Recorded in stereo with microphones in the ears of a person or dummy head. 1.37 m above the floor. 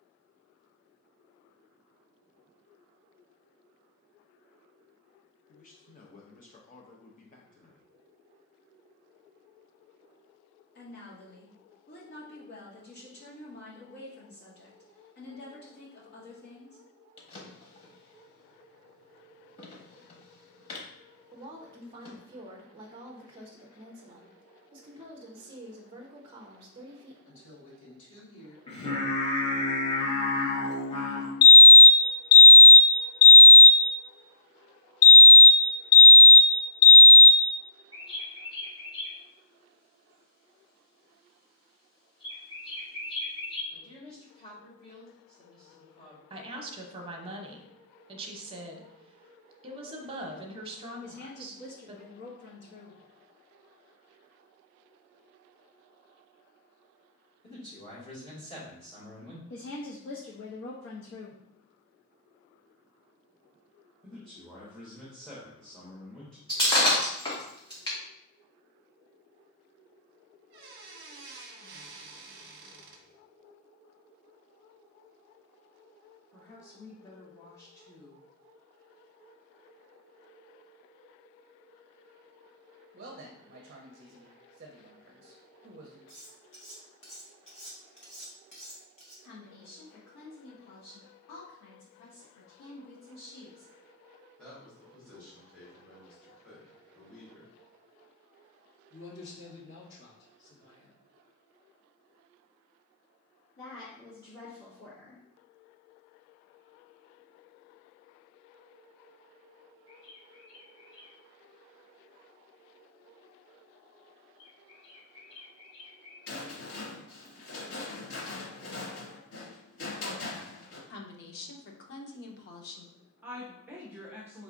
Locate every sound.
5.5 s a man speaking: 35° left (ahead or behind), 0.6 m
10.8 s a woman speaking: 45° left (ahead or behind), 1.2 m
17.2 s a drawer: 40° left (ahead or behind), 1.0 m
21.3 s a woman speaking: 25° right (ahead or behind), 0.6 m
27.2 s a woman speaking: 85° left, 2.0 m
28.7 s singing: 30° left (ahead or behind), 1.1 m
31.4 s a fire alarm: 20° left (ahead or behind), 1.3 m
37.9 s a bird: 25° left (ahead or behind), 1.0 m
43.7 s a woman speaking: 30° left (ahead or behind), 1.5 m
46.3 s a woman speaking: 30° right (ahead or behind), 0.7 m
51.0 s a woman speaking: 50° left (ahead or behind), 1.0 m
57.4 s a man speaking: 30° left (ahead or behind), 2 m
59.5 s a woman speaking: 60° left (ahead or behind), 0.7 m
64.0 s a man speaking: centre (ahead or behind), 1.0 m
66.5 s breaking glass: 25° left (ahead or behind), 1.1 m
70.5 s a squeak: 55° right (ahead or behind), 0.8 m
76.3 s a woman speaking: 15° left (ahead or behind), 1.0 m
82.9 s a man speaking: 45° right (ahead or behind), 0.6 m
86.1 s cutlery clinking: 35° left (ahead or behind), 0.8 m
89.2 s a woman speaking: 85° left, 1.2 m
94.4 s a man speaking: centre (ahead or behind), 1.5 m
98.9 s a man speaking: 65° left (ahead or behind), 2 m
103.6 s a woman speaking: 60° left (ahead or behind), 2 m
109.9 s a bird: 70° left (ahead or behind), 2.0 m
116.3 s a rattle: 70° left (ahead or behind), 2.5 m
120.9 s a woman speaking: 65° left (ahead or behind), 0.8 m
123.2 s a woman speaking: 10° right (ahead or behind), 0.6 m